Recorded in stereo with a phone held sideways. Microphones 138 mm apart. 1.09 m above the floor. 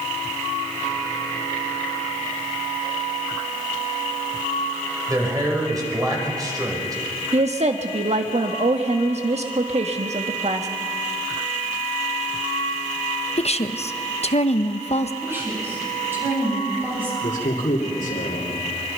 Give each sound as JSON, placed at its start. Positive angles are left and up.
{"t": 5.1, "sound": "a man speaking", "side_deg": -25, "distance_m": 5.0}
{"t": 7.3, "sound": "a woman speaking", "side_deg": -50, "distance_m": 1.6}
{"t": 13.4, "sound": "a woman speaking", "side_deg": 50, "distance_m": 1.0}
{"t": 15.2, "sound": "a woman speaking", "side_deg": -15, "distance_m": 8.0}
{"t": 17.2, "sound": "a man speaking", "side_deg": 60, "distance_m": 3.0}